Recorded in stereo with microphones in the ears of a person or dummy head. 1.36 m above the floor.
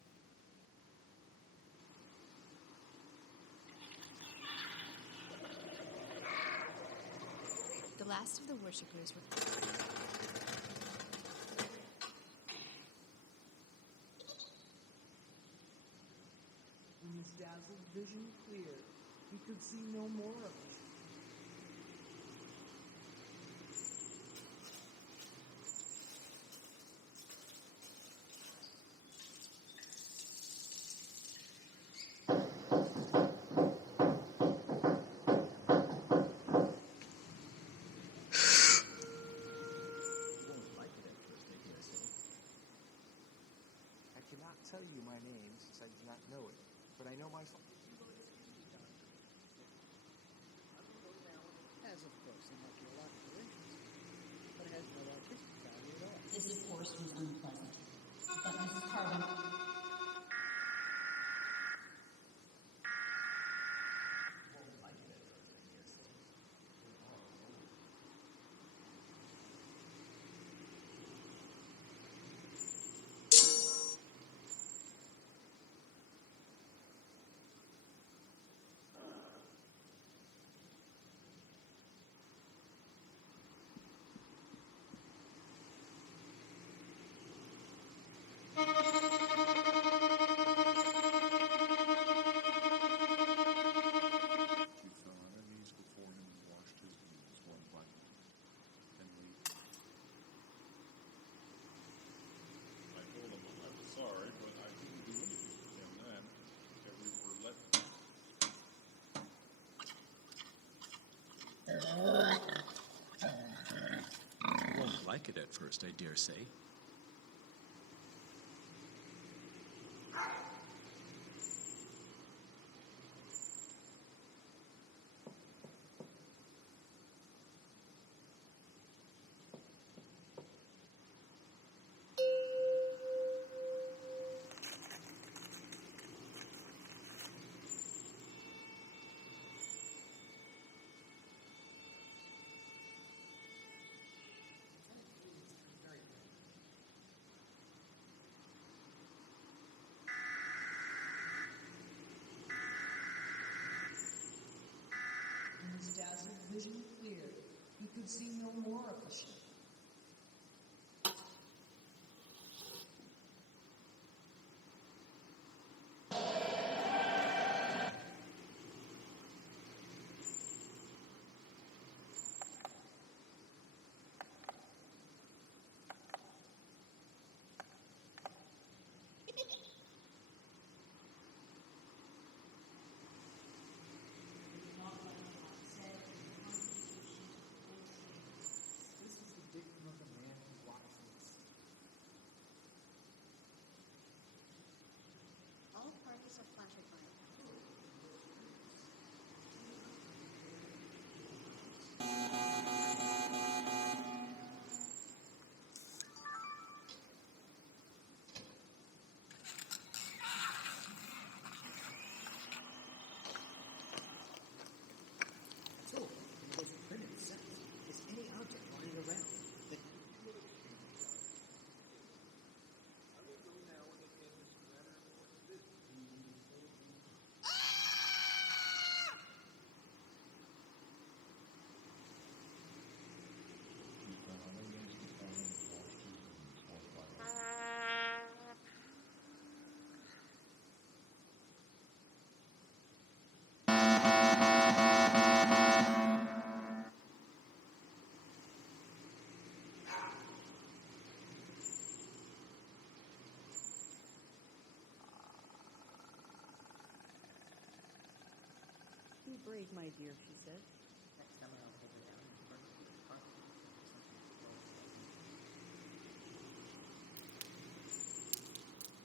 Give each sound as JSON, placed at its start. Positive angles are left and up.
{"t": 3.7, "sound": "a sliding door", "side_deg": -5, "distance_m": 2.5}
{"t": 5.3, "sound": "a bird", "side_deg": 45, "distance_m": 0.9}
{"t": 8.0, "sound": "a woman speaking", "side_deg": 80, "distance_m": 0.5}
{"t": 9.3, "sound": "a rattle", "side_deg": 75, "distance_m": 2.5}
{"t": 12.5, "sound": "an explosion", "side_deg": 10, "distance_m": 3.0}
{"t": 14.2, "sound": "a giggle", "side_deg": 75, "distance_m": 3.0}
{"t": 17.0, "sound": "a woman speaking", "side_deg": -10, "distance_m": 1.5}
{"t": 24.3, "sound": "cutlery clinking", "side_deg": 45, "distance_m": 10.0}
{"t": 28.6, "sound": "a running tap", "side_deg": 80, "distance_m": 6.0}
{"t": 32.3, "sound": "hammering", "side_deg": -20, "distance_m": 0.5}
{"t": 37.0, "sound": "breathing", "side_deg": 60, "distance_m": 0.6}
{"t": 38.9, "sound": "a flute", "side_deg": 85, "distance_m": 8.0}
{"t": 40.4, "sound": "a man speaking", "side_deg": 90, "distance_m": 1.8}
{"t": 44.1, "sound": "a man speaking", "side_deg": 20, "distance_m": 1.1}
{"t": 47.7, "sound": "a man speaking", "side_deg": 15, "distance_m": 3.5}
{"t": 51.8, "sound": "a man speaking", "side_deg": 40, "distance_m": 0.7}
{"t": 56.3, "sound": "a woman speaking", "side_deg": 30, "distance_m": 8.0}
{"t": 58.3, "sound": "a violin", "side_deg": 70, "distance_m": 2.0}
{"t": 60.3, "sound": "an alarm", "side_deg": -10, "distance_m": 3.0}
{"t": 64.4, "sound": "a man speaking", "side_deg": 15, "distance_m": 7.0}
{"t": 66.8, "sound": "a man speaking", "side_deg": 45, "distance_m": 6.5}
{"t": 73.3, "sound": "a chime", "side_deg": 65, "distance_m": 0.9}
{"t": 78.9, "sound": "breathing", "side_deg": -10, "distance_m": 1.0}
{"t": 83.4, "sound": "knocking", "side_deg": 75, "distance_m": 1.6}
{"t": 88.6, "sound": "a violin", "side_deg": 60, "distance_m": 0.6}
{"t": 94.8, "sound": "a man speaking", "side_deg": -80, "distance_m": 0.9}
{"t": 99.5, "sound": "breaking glass", "side_deg": 60, "distance_m": 3.0}
{"t": 102.9, "sound": "a man speaking", "side_deg": 50, "distance_m": 2.5}
{"t": 107.7, "sound": "tapping", "side_deg": -40, "distance_m": 0.7}
{"t": 109.8, "sound": "chewing", "side_deg": -70, "distance_m": 1.0}
{"t": 114.7, "sound": "a man speaking", "side_deg": -70, "distance_m": 0.6}
{"t": 120.1, "sound": "a dog barking", "side_deg": 15, "distance_m": 5.5}
{"t": 125.3, "sound": "knocking", "side_deg": -5, "distance_m": 1.1}
{"t": 132.2, "sound": "a bell", "side_deg": -25, "distance_m": 1.4}
{"t": 134.5, "sound": "tearing paper", "side_deg": -15, "distance_m": 0.8}
{"t": 138.2, "sound": "a violin", "side_deg": 85, "distance_m": 8.5}
{"t": 144.7, "sound": "a man speaking", "side_deg": 65, "distance_m": 4.0}
{"t": 150.1, "sound": "an alarm", "side_deg": 0, "distance_m": 3.0}
{"t": 155.6, "sound": "a woman speaking", "side_deg": 25, "distance_m": 9.0}
{"t": 161.0, "sound": "a thud", "side_deg": -10, "distance_m": 1.9}
{"t": 163.0, "sound": "footsteps", "side_deg": 15, "distance_m": 6.5}
{"t": 166.1, "sound": "a shout", "side_deg": 0, "distance_m": 1.5}
{"t": 172.4, "sound": "an alarm clock", "side_deg": -10, "distance_m": 1.0}
{"t": 179.3, "sound": "a giggle", "side_deg": -45, "distance_m": 1.4}
{"t": 184.4, "sound": "a woman speaking", "side_deg": 40, "distance_m": 9.0}
{"t": 189.0, "sound": "a man speaking", "side_deg": 35, "distance_m": 2.5}
{"t": 195.7, "sound": "a woman speaking", "side_deg": 75, "distance_m": 3.0}
{"t": 197.2, "sound": "a man speaking", "side_deg": 70, "distance_m": 9.5}
{"t": 202.0, "sound": "an alarm", "side_deg": -30, "distance_m": 1.5}
{"t": 205.4, "sound": "a camera shutter", "side_deg": 15, "distance_m": 1.2}
{"t": 206.9, "sound": "a microwave", "side_deg": -25, "distance_m": 3.5}
{"t": 209.3, "sound": "a sliding door", "side_deg": 70, "distance_m": 0.9}
{"t": 211.6, "sound": "a blender", "side_deg": 15, "distance_m": 7.5}
{"t": 213.2, "sound": "chewing", "side_deg": 60, "distance_m": 0.8}
{"t": 215.8, "sound": "a man speaking", "side_deg": 35, "distance_m": 3.0}
{"t": 219.9, "sound": "a man speaking", "side_deg": 10, "distance_m": 3.5}
{"t": 225.9, "sound": "a man speaking", "side_deg": 80, "distance_m": 6.0}
{"t": 227.4, "sound": "a scream", "side_deg": 20, "distance_m": 1.3}
{"t": 234.0, "sound": "a man speaking", "side_deg": -10, "distance_m": 6.0}
{"t": 237.2, "sound": "a trumpet", "side_deg": 10, "distance_m": 0.5}
{"t": 238.6, "sound": "a blender", "side_deg": 75, "distance_m": 8.0}
{"t": 243.7, "sound": "an alarm", "side_deg": -5, "distance_m": 0.6}
{"t": 249.8, "sound": "a dog barking", "side_deg": 80, "distance_m": 9.5}
{"t": 255.0, "sound": "a rattle", "side_deg": 20, "distance_m": 2.0}
{"t": 259.3, "sound": "a woman speaking", "side_deg": -15, "distance_m": 0.7}
{"t": 261.2, "sound": "a man speaking", "side_deg": 65, "distance_m": 2.5}
{"t": 267.2, "sound": "a crack", "side_deg": -10, "distance_m": 2.0}